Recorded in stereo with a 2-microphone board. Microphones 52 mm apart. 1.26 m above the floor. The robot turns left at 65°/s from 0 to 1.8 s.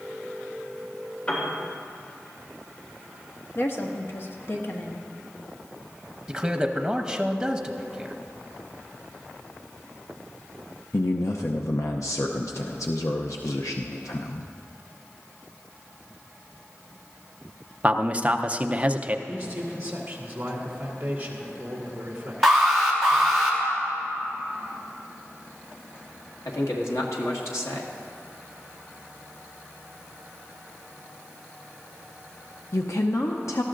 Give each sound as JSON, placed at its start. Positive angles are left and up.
{"t": 1.3, "sound": "a piano", "side_deg": 25, "distance_m": 2.5}
{"t": 3.5, "sound": "a woman speaking", "side_deg": 45, "distance_m": 1.0}
{"t": 6.3, "sound": "a man speaking", "side_deg": -10, "distance_m": 0.7}
{"t": 10.9, "sound": "a man speaking", "side_deg": 75, "distance_m": 0.6}
{"t": 17.8, "sound": "a man speaking", "side_deg": -25, "distance_m": 0.6}
{"t": 19.3, "sound": "a man speaking", "side_deg": -30, "distance_m": 2.0}
{"t": 22.4, "sound": "an alarm", "side_deg": -5, "distance_m": 2.5}
{"t": 26.4, "sound": "a man speaking", "side_deg": 80, "distance_m": 1.7}
{"t": 32.7, "sound": "a woman speaking", "side_deg": 75, "distance_m": 0.8}